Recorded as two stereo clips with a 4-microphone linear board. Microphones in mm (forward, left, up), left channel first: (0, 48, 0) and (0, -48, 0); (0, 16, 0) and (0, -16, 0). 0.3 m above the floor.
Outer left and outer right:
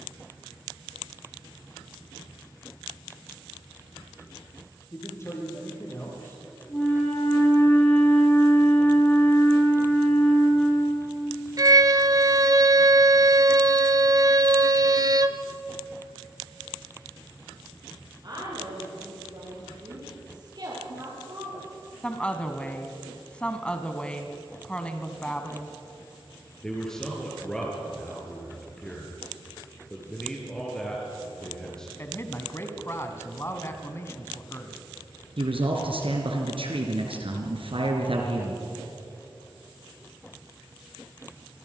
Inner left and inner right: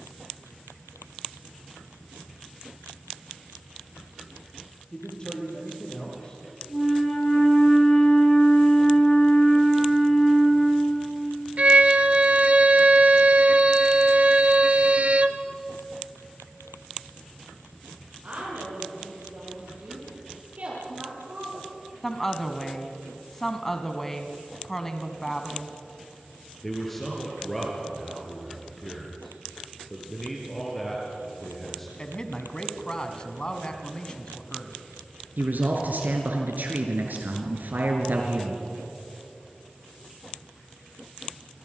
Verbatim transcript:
You can play anything else. Some other way, some other way, Carling was babbling. They were somewhat rough in outward appearance, but beneath all that, they had... At midnight, great cries and loud acclamations were heard. He resolved to stand behind the tree the next time and fire without aim.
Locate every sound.
4.9 s a man speaking: 25° left (ahead or behind), 7 m
6.7 s a flute: 15° left (ahead or behind), 8.5 m
11.6 s a violin: 40° right (ahead or behind), 0.9 m
18.2 s a woman speaking: 50° right (ahead or behind), 9.5 m
22.0 s a woman speaking: 10° left (ahead or behind), 2.0 m
26.6 s a man speaking: 5° left (ahead or behind), 4.5 m
32.0 s a man speaking: 25° left (ahead or behind), 2.5 m
35.4 s a man speaking: 70° right (ahead or behind), 4 m